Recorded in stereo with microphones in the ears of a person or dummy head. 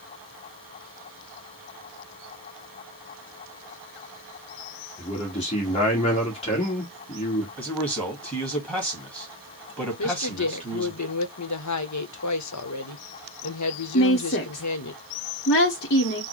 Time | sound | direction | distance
5.0 | a man speaking | 25° left (ahead or behind) | 1.6 m
7.6 | a man speaking | 5° left (ahead or behind) | 1.9 m
10.0 | a woman speaking | 75° left (ahead or behind) | 0.9 m
13.9 | a woman speaking | 50° left (ahead or behind) | 0.8 m